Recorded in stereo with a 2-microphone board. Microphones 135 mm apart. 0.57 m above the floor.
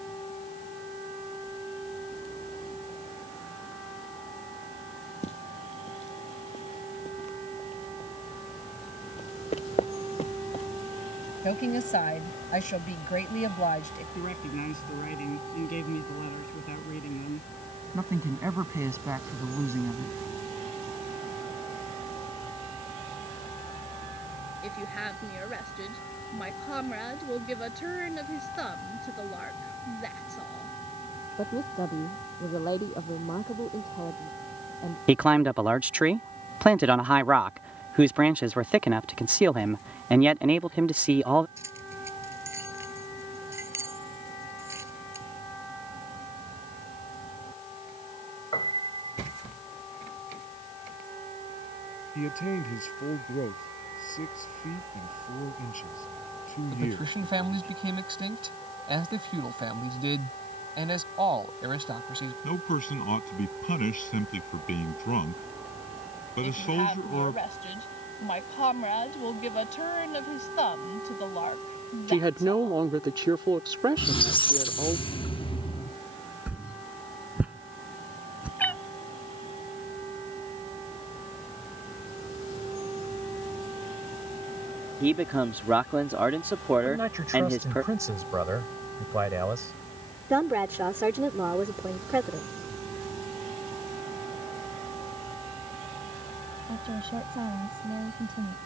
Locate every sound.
5.2 s footsteps: 55° left (ahead or behind); by 10.7 s 50° left (ahead or behind)
11.4 s a woman speaking: 70° left (ahead or behind)
14.2 s a man speaking: 80° left
17.9 s a woman speaking: 20° right (ahead or behind)
24.6 s a woman speaking: centre (ahead or behind)
31.4 s a woman speaking: 25° left (ahead or behind)
35.1 s a man speaking: 10° right (ahead or behind)
41.6 s keys jangling: 20° right (ahead or behind)
48.5 s a piano: 40° left (ahead or behind)
52.1 s a man speaking: 70° left (ahead or behind)
56.7 s a man speaking: 40° right (ahead or behind)
62.4 s a man speaking: 80° left
66.4 s a woman speaking: 60° left (ahead or behind)
72.1 s a woman speaking: 30° right (ahead or behind)
74.0 s a squeak: 40° left (ahead or behind)
76.5 s a whoosh: 10° right (ahead or behind)
78.6 s a cat meowing: 15° left (ahead or behind)
85.0 s a man speaking: 15° right (ahead or behind)
86.8 s a man speaking: 20° right (ahead or behind)
90.3 s a woman speaking: 15° right (ahead or behind)
96.7 s a woman speaking: 35° right (ahead or behind)